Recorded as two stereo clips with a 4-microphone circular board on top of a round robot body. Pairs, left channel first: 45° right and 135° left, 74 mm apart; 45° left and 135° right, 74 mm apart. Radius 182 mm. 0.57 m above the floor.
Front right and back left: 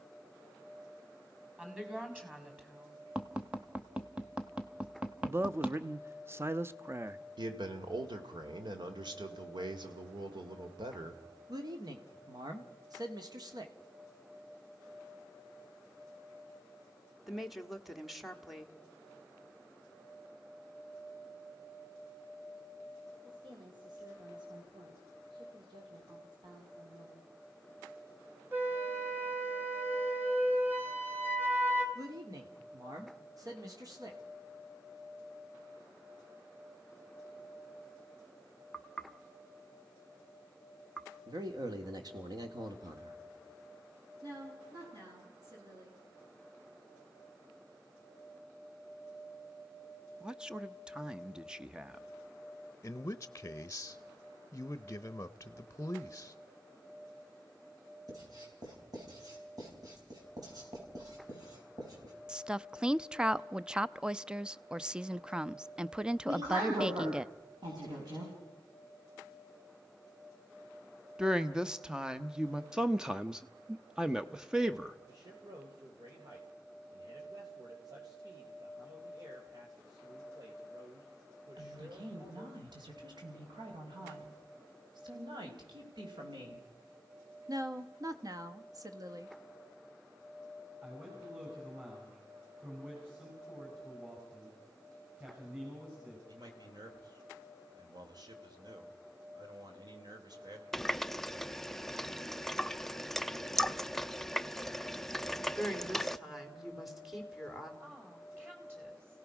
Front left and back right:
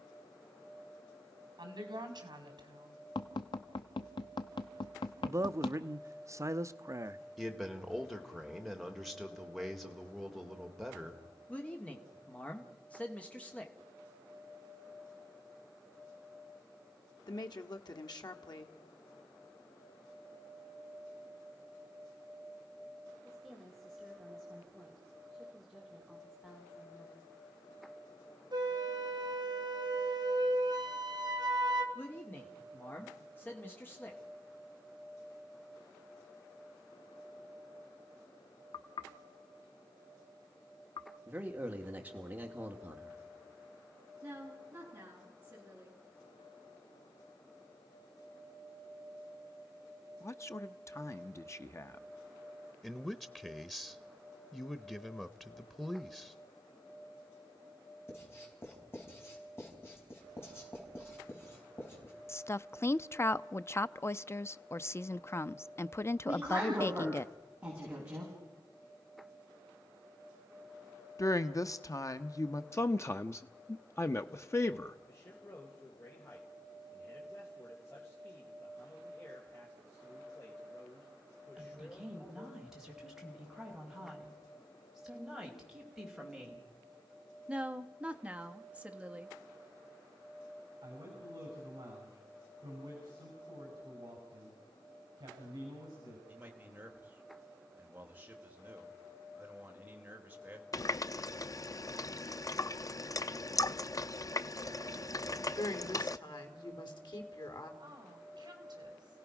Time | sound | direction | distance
1.6 | a woman speaking | 155° right | 3.5 m
3.1 | tapping | 60° left | 0.7 m
5.2 | a man speaking | 175° right | 0.9 m
7.4 | a man speaking | 135° left | 2.5 m
11.5 | a man speaking | 115° left | 2.0 m
17.3 | a woman speaking | 50° left | 1.9 m
23.2 | a woman speaking | 130° left | 3.5 m
28.5 | a flute | 160° right | 3 m
31.9 | a man speaking | 105° left | 3 m
38.7 | knocking | 40° left | 0.9 m
41.3 | a man speaking | 155° left | 2.0 m
44.2 | a woman speaking | 160° left | 10 m
50.2 | a man speaking | 60° left | 1.1 m
52.8 | a man speaking | 30° right | 0.9 m
58.1 | writing | 105° left | 5.5 m
62.3 | a woman speaking | 65° left | 0.6 m
66.3 | a woman speaking | 150° left | 6 m
71.2 | a woman speaking | 60° left | 1.2 m
72.7 | a man speaking | 60° left | 0.9 m
75.1 | a man speaking | 100° left | 3 m
81.6 | a woman speaking | 140° left | 4.5 m
87.5 | a woman speaking | 155° left | 1.6 m
90.8 | a man speaking | 165° right | 7 m
96.3 | a man speaking | 155° left | 3 m
100.7 | a running tap | 40° left | 0.7 m
105.5 | a woman speaking | 50° left | 3.5 m
107.8 | a woman speaking | 165° right | 5 m